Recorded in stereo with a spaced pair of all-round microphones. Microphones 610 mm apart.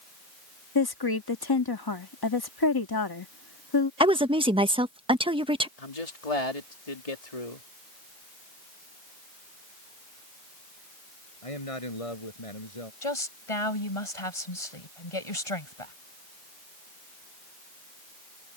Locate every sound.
0.8 s a woman speaking: 35° left (ahead or behind)
4.0 s a woman speaking: 10° right (ahead or behind)
5.8 s a man speaking: 75° left (ahead or behind)
11.4 s a man speaking: 60° left (ahead or behind)
13.0 s a woman speaking: 55° left (ahead or behind)